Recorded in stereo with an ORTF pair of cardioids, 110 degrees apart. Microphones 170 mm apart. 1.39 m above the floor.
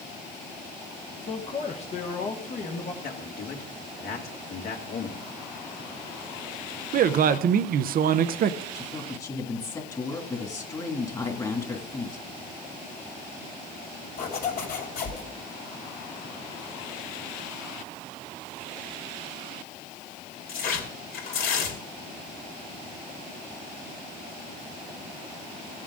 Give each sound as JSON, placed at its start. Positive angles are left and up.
{"t": 1.2, "sound": "a man speaking", "azimuth_deg": 35, "distance_m": 1.2}
{"t": 3.0, "sound": "a man speaking", "azimuth_deg": 55, "distance_m": 2.5}
{"t": 6.9, "sound": "a man speaking", "azimuth_deg": -55, "distance_m": 0.7}
{"t": 8.7, "sound": "a woman speaking", "azimuth_deg": 20, "distance_m": 2.5}
{"t": 14.2, "sound": "a zipper", "azimuth_deg": 60, "distance_m": 3.0}
{"t": 20.5, "sound": "tearing paper", "azimuth_deg": 60, "distance_m": 3.0}